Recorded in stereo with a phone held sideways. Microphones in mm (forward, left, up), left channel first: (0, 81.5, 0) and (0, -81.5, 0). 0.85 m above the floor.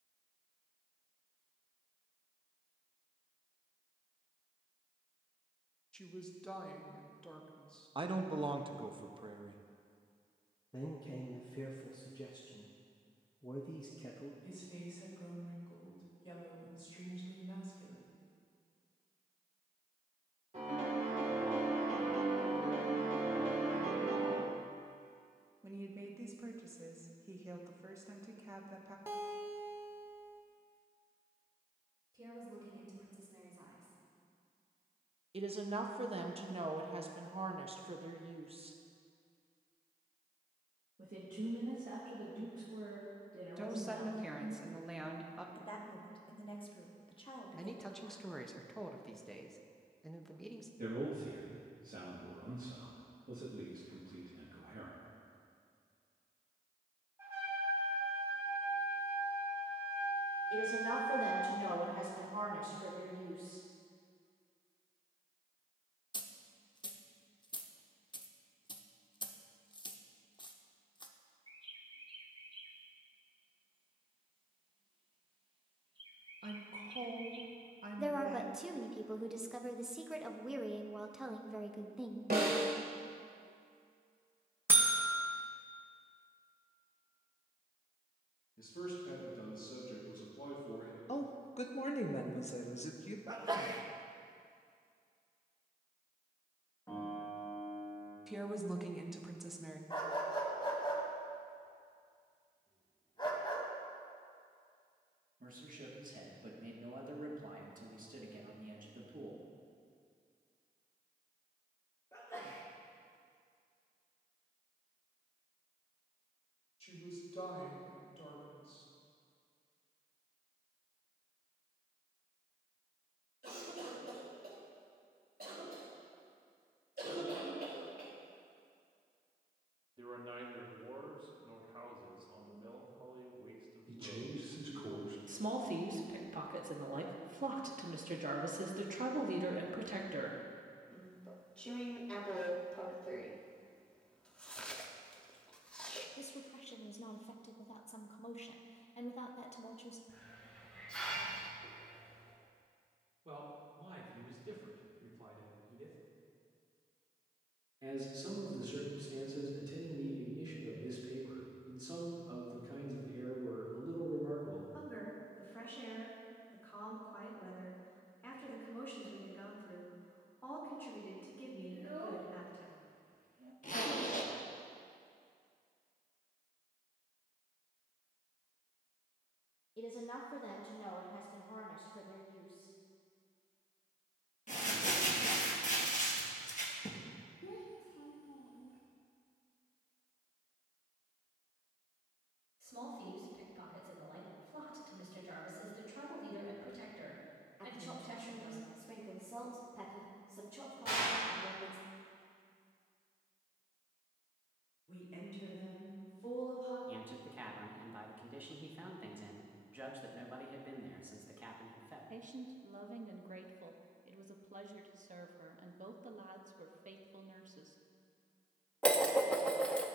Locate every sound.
5.9 s a woman speaking: 5° left (ahead or behind), 1.0 m
8.0 s a man speaking: 30° right (ahead or behind), 0.6 m
10.7 s a man speaking: 25° left (ahead or behind), 0.7 m
14.4 s a woman speaking: 35° left (ahead or behind), 3 m
20.5 s a piano: 45° right (ahead or behind), 1.8 m
25.6 s a woman speaking: 20° right (ahead or behind), 1.0 m
29.1 s a guitar: 15° right (ahead or behind), 0.7 m
32.1 s a woman speaking: 25° right (ahead or behind), 3 m
35.3 s a woman speaking: 40° right (ahead or behind), 0.6 m
41.0 s a woman speaking: 55° right (ahead or behind), 1.4 m
43.6 s a woman speaking: 5° right (ahead or behind), 0.9 m
45.5 s a woman speaking: 35° left (ahead or behind), 1.1 m
47.5 s a man speaking: centre (ahead or behind), 0.6 m
50.8 s a man speaking: 60° right (ahead or behind), 1.4 m
57.2 s a trumpet: 20° right (ahead or behind), 2.5 m
60.5 s a woman speaking: 60° right (ahead or behind), 3.5 m
66.1 s a dropped coin: 30° left (ahead or behind), 0.5 m
71.5 s a bird: 30° right (ahead or behind), 0.8 m
76.4 s a woman speaking: 60° right (ahead or behind), 1.1 m
78.0 s a woman speaking: 5° right (ahead or behind), 0.7 m
82.3 s a snare drum: 70° right (ahead or behind), 1.6 m
84.7 s a buzzer: 15° right (ahead or behind), 0.8 m
88.6 s a man speaking: 60° left (ahead or behind), 1.4 m
91.1 s a woman speaking: 45° left (ahead or behind), 0.8 m
93.3 s a sneeze: 25° right (ahead or behind), 0.7 m
96.9 s a piano: 20° left (ahead or behind), 3.5 m
98.3 s a woman speaking: centre (ahead or behind), 0.9 m
99.9 s a dog barking: 30° left (ahead or behind), 1.2 m
105.4 s a man speaking: 55° right (ahead or behind), 1.6 m
112.1 s a sneeze: 20° left (ahead or behind), 2 m
116.8 s a woman speaking: 40° left (ahead or behind), 3 m
123.4 s a cough: 75° right (ahead or behind), 3.5 m
130.0 s a man speaking: 30° right (ahead or behind), 1.3 m
133.9 s a man speaking: 35° right (ahead or behind), 1.9 m
135.3 s a woman speaking: 55° right (ahead or behind), 1.1 m
140.9 s chewing: 5° left (ahead or behind), 0.7 m
146.2 s a woman speaking: 45° left (ahead or behind), 0.7 m
150.1 s a hiss: 5° left (ahead or behind), 1.9 m
153.2 s a man speaking: 40° right (ahead or behind), 1.9 m
157.8 s a man speaking: 25° right (ahead or behind), 2.5 m
164.7 s a woman speaking: 10° left (ahead or behind), 2.5 m
171.7 s a child speaking: 60° right (ahead or behind), 0.7 m
173.6 s a zipper: 55° left (ahead or behind), 0.9 m
179.8 s a woman speaking: 35° left (ahead or behind), 0.8 m
184.5 s crumpling: 50° left (ahead or behind), 1.3 m
187.4 s a child speaking: 70° left (ahead or behind), 0.8 m
192.6 s a woman speaking: 85° right, 3.5 m
197.6 s a woman speaking: 15° right (ahead or behind), 1.3 m
200.8 s a gunshot: 70° left (ahead or behind), 2.5 m
204.9 s a woman speaking: 50° left (ahead or behind), 3 m
206.9 s a man speaking: 10° right (ahead or behind), 1.2 m
212.1 s a woman speaking: 50° right (ahead or behind), 0.7 m
218.8 s dishes clattering: 5° left (ahead or behind), 0.7 m